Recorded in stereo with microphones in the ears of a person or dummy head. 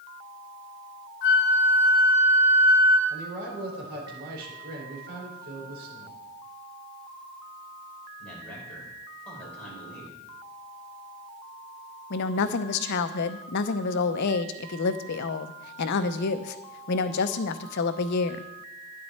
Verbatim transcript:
On the arrival at the hut, to my chagrin, we found it filled with snow. Ned Rector thought it time to leave. We know nothing of his childhood, nothing of his old age, if he lived to be old, and of his youth. We know just enough to fill up a year.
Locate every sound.
1.2 s a flute: 60° left (ahead or behind), 1.2 m
3.1 s a man speaking: 60° right (ahead or behind), 4 m
8.2 s a man speaking: 10° left (ahead or behind), 5.5 m
12.1 s a woman speaking: 55° left (ahead or behind), 0.6 m